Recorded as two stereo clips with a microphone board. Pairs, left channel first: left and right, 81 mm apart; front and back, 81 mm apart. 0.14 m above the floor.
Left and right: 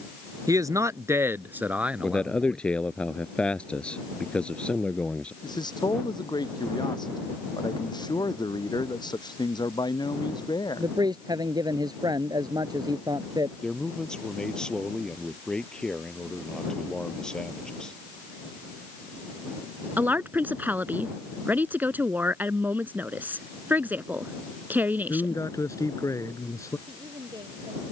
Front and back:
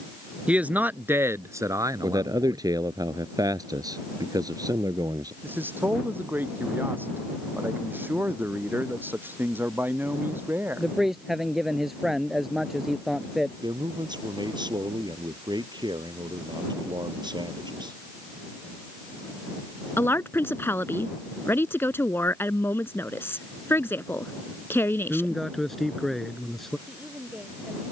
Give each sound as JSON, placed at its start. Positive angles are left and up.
{"t": 0.5, "sound": "a man speaking", "azimuth_deg": -110}
{"t": 2.0, "sound": "a man speaking", "azimuth_deg": 165}
{"t": 5.4, "sound": "a man speaking", "azimuth_deg": 115}
{"t": 10.8, "sound": "a man speaking", "azimuth_deg": -95}
{"t": 13.6, "sound": "a man speaking", "azimuth_deg": 170}
{"t": 20.0, "sound": "a woman speaking", "azimuth_deg": -40}
{"t": 25.1, "sound": "a man speaking", "azimuth_deg": 85}
{"t": 26.9, "sound": "a woman speaking", "azimuth_deg": -110}